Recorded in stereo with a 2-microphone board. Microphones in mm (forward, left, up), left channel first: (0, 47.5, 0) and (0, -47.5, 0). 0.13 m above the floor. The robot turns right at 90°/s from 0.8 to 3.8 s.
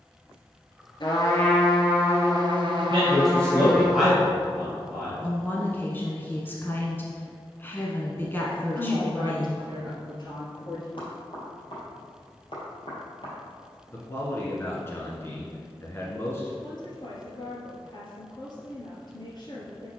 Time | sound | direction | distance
1.0 | a trumpet | 115° left | 1.6 m
2.9 | a man speaking | 55° right (ahead or behind) | 2.5 m
5.2 | a woman speaking | 20° left (ahead or behind) | 1.1 m
8.7 | a woman speaking | 50° left (ahead or behind) | 2.5 m
11.0 | knocking | 60° left (ahead or behind) | 2.5 m
13.9 | a man speaking | 25° left (ahead or behind) | 1.4 m
16.6 | a woman speaking | 50° left (ahead or behind) | 2.5 m